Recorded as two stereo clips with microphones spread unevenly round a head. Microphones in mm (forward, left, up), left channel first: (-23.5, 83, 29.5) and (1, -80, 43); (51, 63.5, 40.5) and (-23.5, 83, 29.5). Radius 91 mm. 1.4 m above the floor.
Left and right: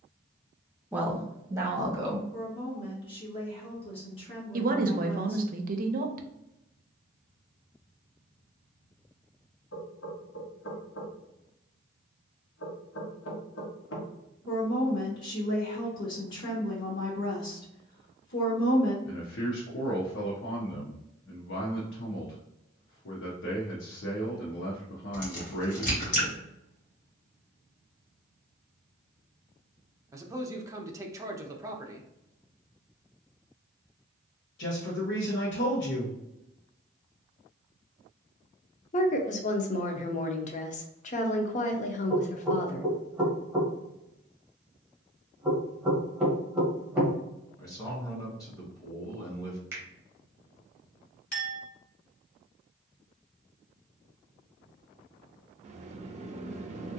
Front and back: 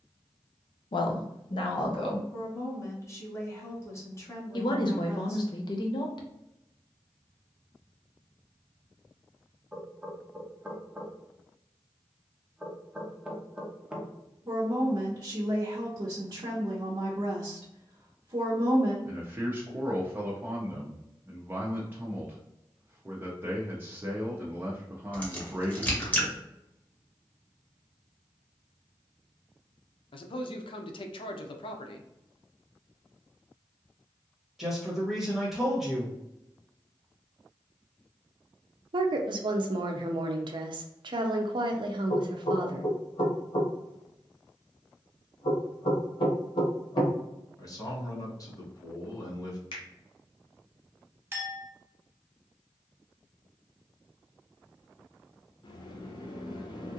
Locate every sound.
0.9 s a woman speaking: straight ahead, 0.7 m; by 2.2 s 10° right, 1.6 m
2.3 s a woman speaking: 40° left, 1.6 m
4.5 s a woman speaking: 45° right, 0.6 m
9.7 s knocking: 80° left, 1.1 m
14.5 s a woman speaking: 125° left, 0.8 m
19.1 s a man speaking: 100° left, 0.9 m
25.1 s a crack: 55° left, 1.8 m
30.1 s a man speaking: 10° right, 0.6 m
34.6 s a man speaking: 70° left, 1.5 m
38.9 s a woman speaking: 145° left, 0.5 m
42.1 s knocking: straight ahead, 1.3 m
47.6 s a man speaking: 30° left, 1.6 m
49.7 s a finger snap: 5° right, 1.2 m
51.3 s a clink: 100° left, 1.5 m
55.6 s a sliding door: 40° right, 0.6 m